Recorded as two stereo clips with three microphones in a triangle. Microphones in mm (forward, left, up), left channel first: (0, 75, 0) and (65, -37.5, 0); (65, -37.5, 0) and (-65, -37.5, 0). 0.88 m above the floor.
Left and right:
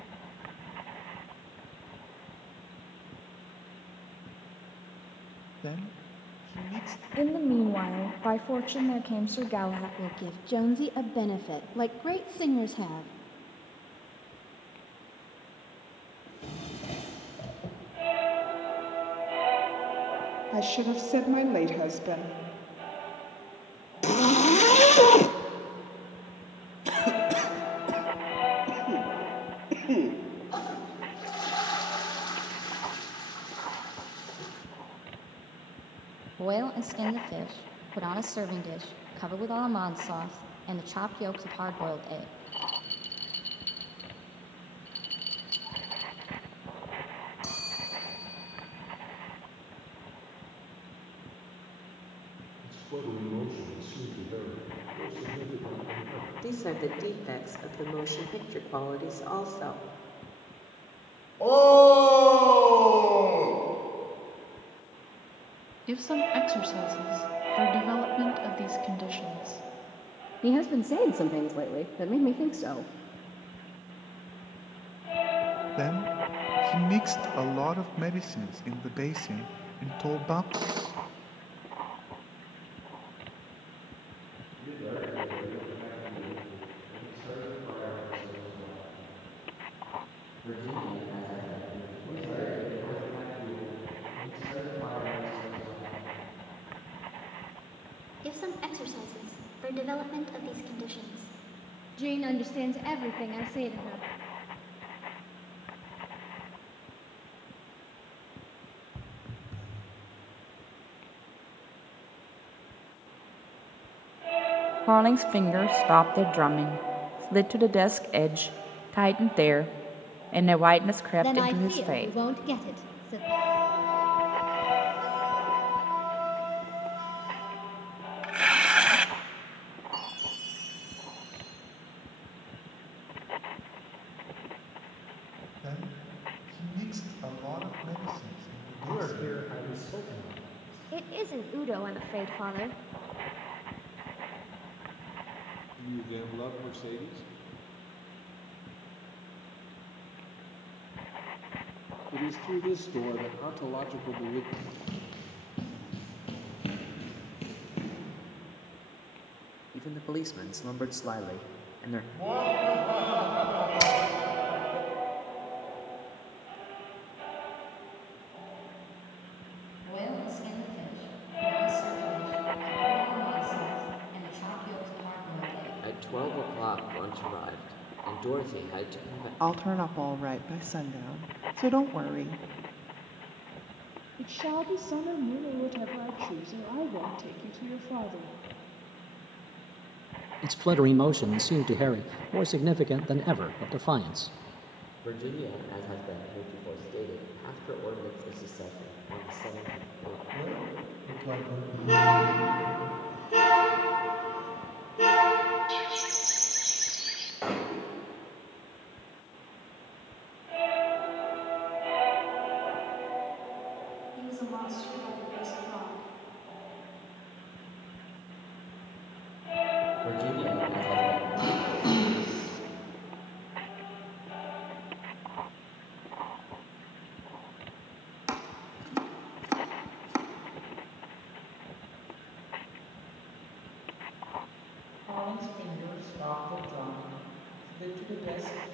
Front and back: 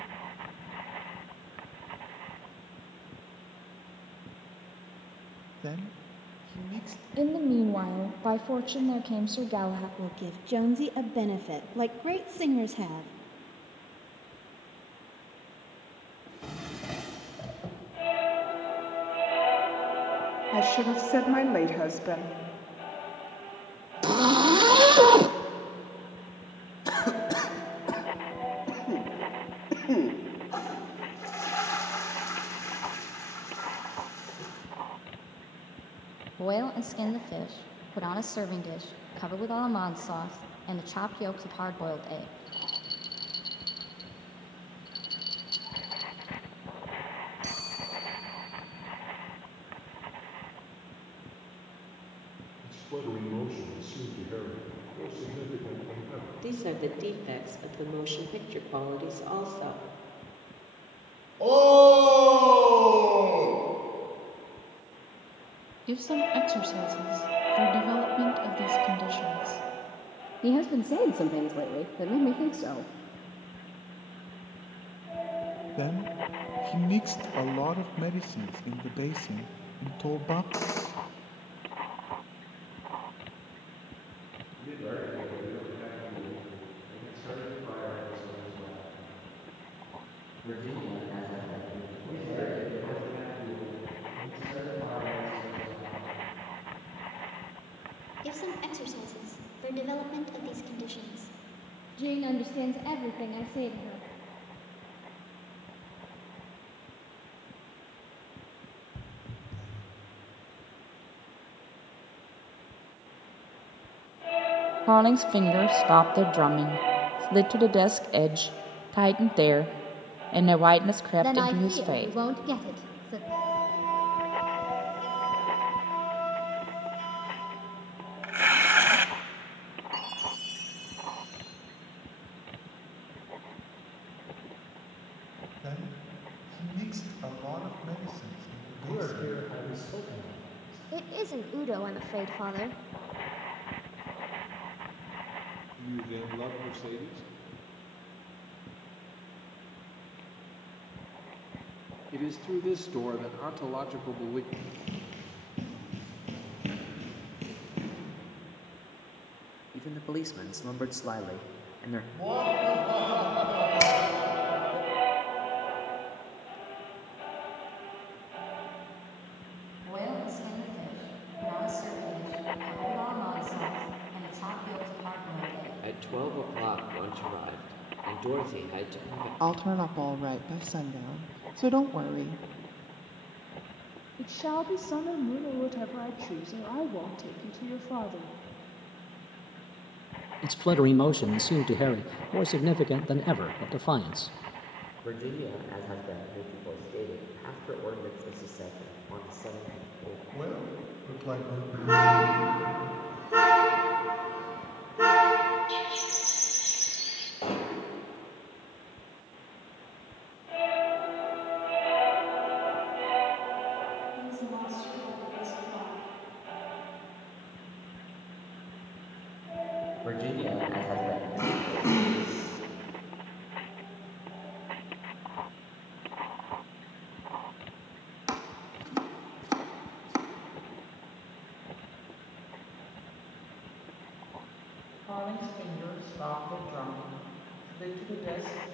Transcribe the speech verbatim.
Then he meets... In the meanwhile, by fortune there came Sir Galahad. Will give Jonesy a benefit, like great singers have. I should have said my late husband. Boil and skin the fish, put on a serving dish, cover with Allemande sauce, and the chopped yolks of hard-boiled egg. These are the defects of the motion picture qualities also. Oh! Give some exercises for development of these conditions. He has been saying some things lately that made me think so. Then he mixed a lot of medicines in the basin and told Bump. Give some exercises for development of these conditions. Jane understands everything I say to her. Conning's fingers stopped their drumming, slid to the desk edge, tightened there, and a whiteness crept then into I his fear face. We won't get it, said Then he mixed a lot of medicines in the basin. You are here highly sultanized. It isn't Udo, I'm afraid, Father. Do you then love Mercedes? It is through this door that ontological belief... Even the policeman slumbered slyly, and their... At twelve o'clock lunch arrived, and Dorothy had to come back. I'll turn up all right by sundown, so don't worry. It shall be sun or moon or whatever I choose, or I won't take you to your father. Its fluttering motion seemed to Harry more significant than ever of defiance. Virginia, as has been heretofore stated, passed her ordinance of secession on the seventh of April. Well, replied He was a monster by the grace of God. Virginia, as has been Conning's fingers stopped their drumming, slid to the desk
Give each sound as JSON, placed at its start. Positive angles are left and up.
{"t": 5.6, "sound": "a man speaking", "azimuth_deg": 145, "distance_m": 0.7}
{"t": 7.2, "sound": "a woman speaking", "azimuth_deg": -175, "distance_m": 1.0}
{"t": 10.0, "sound": "a woman speaking", "azimuth_deg": 165, "distance_m": 0.9}
{"t": 16.3, "sound": "a drawer", "azimuth_deg": 95, "distance_m": 2.0}
{"t": 20.5, "sound": "a woman speaking", "azimuth_deg": -70, "distance_m": 1.6}
{"t": 24.0, "sound": "a zipper", "azimuth_deg": 135, "distance_m": 0.5}
{"t": 26.9, "sound": "a cough", "azimuth_deg": -55, "distance_m": 1.6}
{"t": 30.5, "sound": "a toilet flushing", "azimuth_deg": 65, "distance_m": 1.4}
{"t": 36.4, "sound": "a woman speaking", "azimuth_deg": -30, "distance_m": 1.1}
{"t": 42.4, "sound": "a rattle", "azimuth_deg": 45, "distance_m": 0.5}
{"t": 47.4, "sound": "a bell", "azimuth_deg": -175, "distance_m": 8.5}
{"t": 52.6, "sound": "a man speaking", "azimuth_deg": -100, "distance_m": 3.5}
{"t": 56.4, "sound": "a woman speaking", "azimuth_deg": -175, "distance_m": 2.5}
{"t": 61.4, "sound": "a shout", "azimuth_deg": -170, "distance_m": 4.0}
{"t": 65.9, "sound": "a woman speaking", "azimuth_deg": -140, "distance_m": 1.5}
{"t": 70.4, "sound": "a woman speaking", "azimuth_deg": 50, "distance_m": 0.8}
{"t": 75.8, "sound": "a man speaking", "azimuth_deg": 25, "distance_m": 0.9}
{"t": 80.5, "sound": "a gunshot", "azimuth_deg": -45, "distance_m": 0.8}
{"t": 84.6, "sound": "a man speaking", "azimuth_deg": -105, "distance_m": 9.0}
{"t": 90.4, "sound": "a man speaking", "azimuth_deg": 65, "distance_m": 8.5}
{"t": 92.0, "sound": "a man speaking", "azimuth_deg": 180, "distance_m": 6.5}
{"t": 98.2, "sound": "a woman speaking", "azimuth_deg": 20, "distance_m": 2.5}
{"t": 102.0, "sound": "a woman speaking", "azimuth_deg": 35, "distance_m": 1.2}
{"t": 109.0, "sound": "footsteps", "azimuth_deg": 10, "distance_m": 2.5}
{"t": 114.9, "sound": "a woman speaking", "azimuth_deg": -130, "distance_m": 0.5}
{"t": 121.2, "sound": "a woman speaking", "azimuth_deg": 130, "distance_m": 1.3}
{"t": 123.3, "sound": "a flute", "azimuth_deg": 0, "distance_m": 5.0}
{"t": 128.2, "sound": "tearing paper", "azimuth_deg": -130, "distance_m": 0.7}
{"t": 129.9, "sound": "a chime", "azimuth_deg": -120, "distance_m": 5.5}
{"t": 135.6, "sound": "a man speaking", "azimuth_deg": -120, "distance_m": 4.0}
{"t": 138.8, "sound": "a man speaking", "azimuth_deg": 55, "distance_m": 3.0}
{"t": 140.9, "sound": "a woman speaking", "azimuth_deg": -130, "distance_m": 1.0}
{"t": 145.8, "sound": "a man speaking", "azimuth_deg": 155, "distance_m": 1.8}
{"t": 152.1, "sound": "a man speaking", "azimuth_deg": 95, "distance_m": 1.4}
{"t": 154.5, "sound": "running footsteps", "azimuth_deg": 175, "distance_m": 5.5}
{"t": 159.7, "sound": "a man speaking", "azimuth_deg": 60, "distance_m": 1.5}
{"t": 162.1, "sound": "laughter", "azimuth_deg": -135, "distance_m": 5.0}
{"t": 163.8, "sound": "a finger snap", "azimuth_deg": 65, "distance_m": 2.0}
{"t": 169.8, "sound": "a woman speaking", "azimuth_deg": 115, "distance_m": 6.5}
{"t": 175.8, "sound": "a man speaking", "azimuth_deg": 165, "distance_m": 2.5}
{"t": 179.4, "sound": "a woman speaking", "azimuth_deg": -135, "distance_m": 0.9}
{"t": 184.2, "sound": "a woman speaking", "azimuth_deg": -60, "distance_m": 1.3}
{"t": 190.4, "sound": "a man speaking", "azimuth_deg": -25, "distance_m": 0.5}
{"t": 195.0, "sound": "a man speaking", "azimuth_deg": 70, "distance_m": 2.5}
{"t": 200.3, "sound": "a man speaking", "azimuth_deg": -95, "distance_m": 4.5}
{"t": 201.7, "sound": "a car horn", "azimuth_deg": 110, "distance_m": 4.5}
{"t": 205.7, "sound": "a bird", "azimuth_deg": 30, "distance_m": 2.5}
{"t": 207.4, "sound": "hammering", "azimuth_deg": 30, "distance_m": 4.0}
{"t": 214.2, "sound": "a woman speaking", "azimuth_deg": -155, "distance_m": 9.5}
{"t": 220.0, "sound": "a man speaking", "azimuth_deg": 80, "distance_m": 5.5}
{"t": 221.4, "sound": "throat clearing", "azimuth_deg": 65, "distance_m": 2.5}
{"t": 228.3, "sound": "chopping", "azimuth_deg": -120, "distance_m": 1.4}
{"t": 235.1, "sound": "a woman speaking", "azimuth_deg": -80, "distance_m": 4.5}